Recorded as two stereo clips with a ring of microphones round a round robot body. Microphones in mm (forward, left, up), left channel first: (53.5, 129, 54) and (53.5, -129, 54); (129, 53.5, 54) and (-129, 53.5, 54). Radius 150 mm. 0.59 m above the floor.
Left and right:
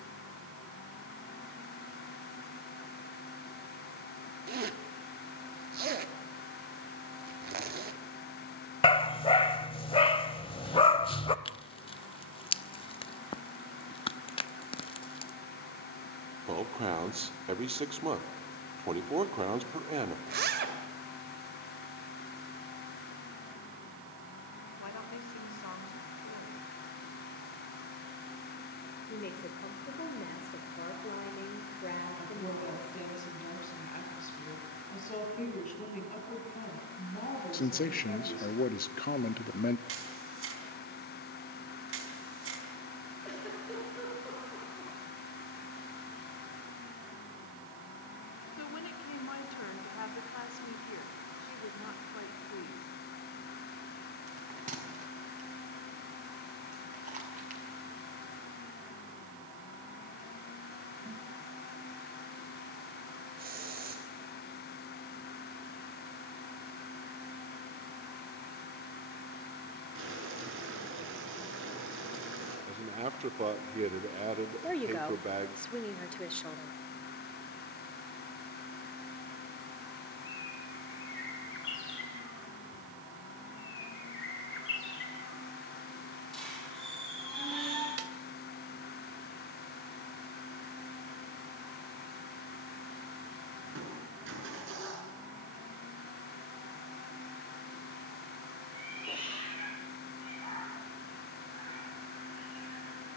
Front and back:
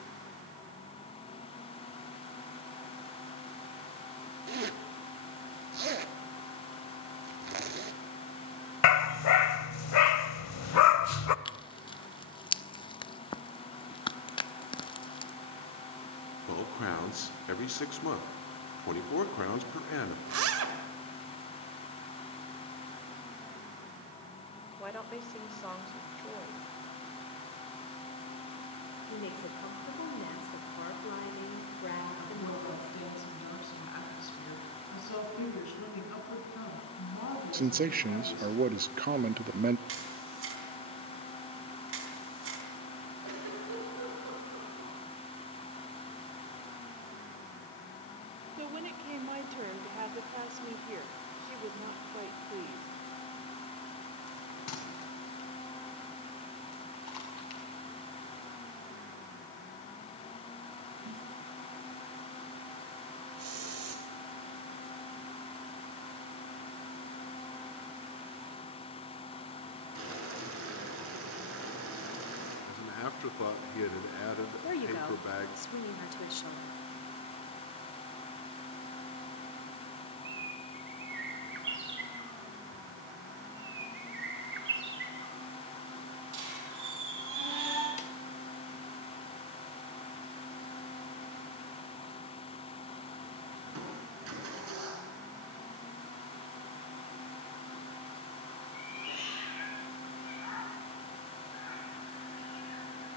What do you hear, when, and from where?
4.5 s a zipper: 135° right, 1.3 m
8.8 s a dog barking: 20° left, 0.8 m
11.4 s tearing paper: 45° left, 0.9 m
16.5 s a man speaking: 25° right, 1.9 m
20.3 s a zipper: 145° right, 2 m
24.8 s a woman speaking: 90° left, 2.5 m
29.1 s a woman speaking: 40° left, 2 m
32.2 s a woman speaking: 30° left, 7.5 m
37.5 s a man speaking: 135° left, 0.8 m
39.9 s a camera shutter: 135° right, 4.5 m
43.2 s a giggle: straight behind, 7 m
48.6 s a woman speaking: 120° left, 1.9 m
54.3 s a bell: 30° right, 6 m
61.0 s a snare drum: 165° right, 9.5 m
63.4 s a hiss: 145° right, 4 m
70.0 s boiling: 140° right, 7 m
72.7 s a man speaking: 25° right, 1.4 m
74.6 s a woman speaking: 5° left, 1.4 m
80.2 s a bird: 135° left, 6 m
86.3 s a squeak: straight behind, 8.5 m
88.0 s a snare drum: 65° right, 2.5 m
93.7 s crushing: 140° right, 6.5 m
98.7 s a cat meowing: 20° left, 6 m